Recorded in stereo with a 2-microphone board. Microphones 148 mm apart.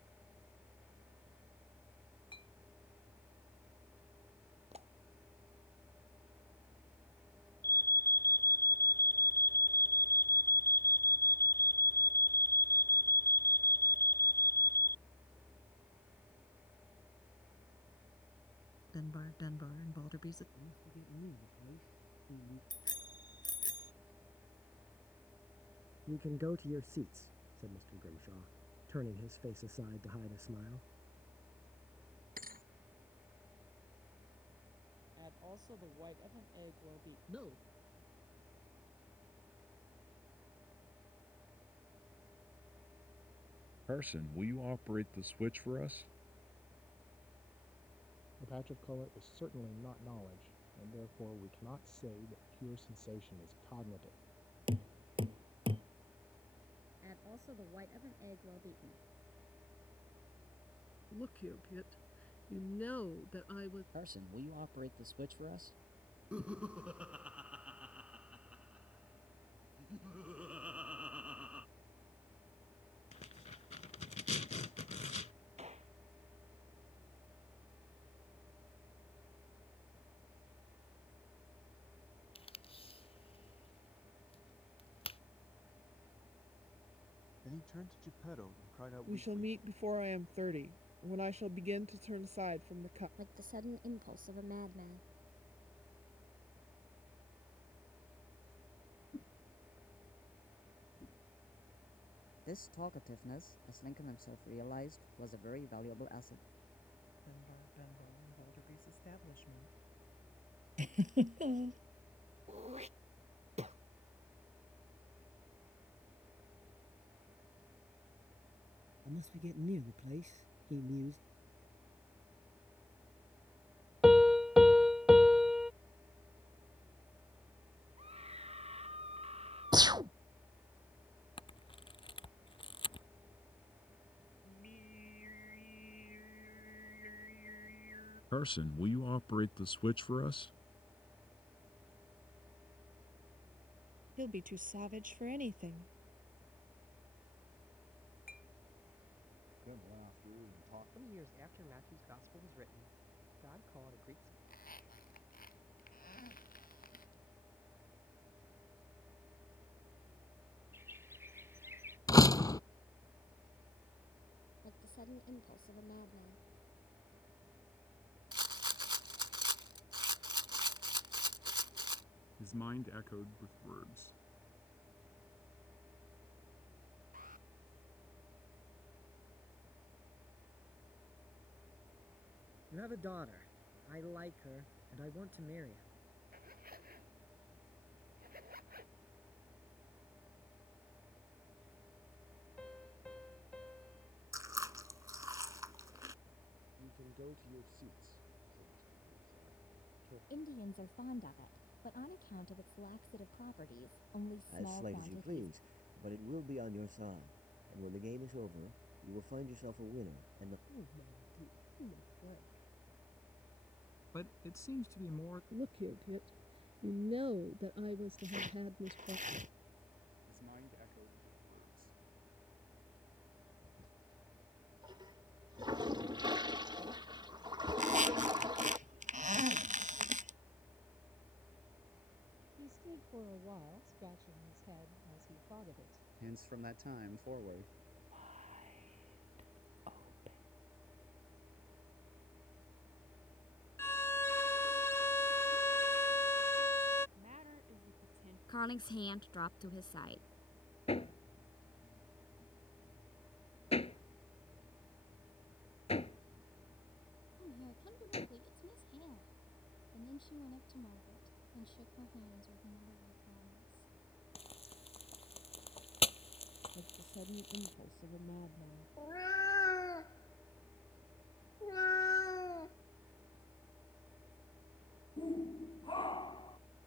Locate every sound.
2.3 s a clink: 35° left (ahead or behind)
4.7 s a pop: 45° right (ahead or behind)
7.6 s an alarm: 15° left (ahead or behind)
18.9 s a woman speaking: 25° left (ahead or behind)
20.6 s a man speaking: 80° left
22.7 s a bicycle bell: 30° left (ahead or behind)
26.1 s a man speaking: 20° right (ahead or behind)
32.4 s a thud: 75° right (ahead or behind)
35.2 s a woman speaking: 30° right (ahead or behind)
37.3 s a man speaking: 5° right (ahead or behind)
43.9 s a man speaking: 10° right (ahead or behind)
48.4 s a man speaking: 5° left (ahead or behind)
54.7 s knocking: 35° right (ahead or behind)
57.0 s a woman speaking: 20° right (ahead or behind)
61.1 s a woman speaking: 10° left (ahead or behind)
63.9 s a man speaking: 70° right (ahead or behind)
66.3 s laughter: 10° right (ahead or behind)
73.1 s tearing paper: 50° left (ahead or behind)
75.6 s a gunshot: 50° right (ahead or behind)
82.3 s tape being pulled: 40° left (ahead or behind)
87.4 s a man speaking: 5° left (ahead or behind)
89.1 s a woman speaking: 50° right (ahead or behind)
93.2 s a woman speaking: 70° right (ahead or behind)
99.1 s a whoosh: 25° left (ahead or behind)
102.5 s a man speaking: 70° left (ahead or behind)
107.2 s a woman speaking: 75° left (ahead or behind)
110.8 s a giggle: 60° right (ahead or behind)
112.5 s throat clearing: 45° right (ahead or behind)
119.0 s a man speaking: 55° right (ahead or behind)
124.0 s a piano: 5° right (ahead or behind)
128.0 s a scream: 45° right (ahead or behind)
129.7 s a gunshot: 30° right (ahead or behind)
131.4 s a camera shutter: 35° left (ahead or behind)
134.4 s singing: 60° left (ahead or behind)
138.3 s a man speaking: 35° left (ahead or behind)
144.2 s a woman speaking: 65° right (ahead or behind)
148.3 s a clink: 85° left
149.7 s a man speaking: 55° right (ahead or behind)
150.9 s a man speaking: 20° right (ahead or behind)
154.4 s a squeak: 75° left (ahead or behind)
160.7 s a bird: 15° right (ahead or behind)
162.1 s a door slam: 25° left (ahead or behind)
164.6 s a woman speaking: 75° left (ahead or behind)
168.3 s a rattle: 30° right (ahead or behind)
172.4 s a man speaking: 15° left (ahead or behind)
177.1 s an alarm: 70° right (ahead or behind)
182.7 s a man speaking: 15° right (ahead or behind)
186.3 s a zipper: 85° right
192.6 s a piano: 5° left (ahead or behind)
194.3 s chewing: 25° right (ahead or behind)
196.8 s a man speaking: 75° right (ahead or behind)
200.3 s a woman speaking: 75° left (ahead or behind)
204.5 s a man speaking: 60° right (ahead or behind)
210.7 s a woman speaking: 55° left (ahead or behind)
214.1 s a man speaking: 20° left (ahead or behind)
215.5 s a woman speaking: 40° right (ahead or behind)
218.2 s tearing paper: 60° right (ahead or behind)
220.3 s a man speaking: 75° right (ahead or behind)
223.6 s a toilet flushing: 30° right (ahead or behind)
227.8 s a squeak: 55° right (ahead or behind)
232.6 s a woman speaking: 25° right (ahead or behind)
236.2 s a man speaking: 80° right
238.1 s whispering: 50° right (ahead or behind)
243.8 s a violin: 15° left (ahead or behind)
247.2 s a woman speaking: 50° right (ahead or behind)
248.5 s a woman speaking: 30° left (ahead or behind)
250.9 s hammering: 45° left (ahead or behind)
257.4 s a woman speaking: 35° left (ahead or behind)
264.4 s frying: 45° left (ahead or behind)
266.8 s a woman speaking: 60° left (ahead or behind)
269.0 s a cat meowing: 25° left (ahead or behind)
275.2 s a shout: 35° left (ahead or behind)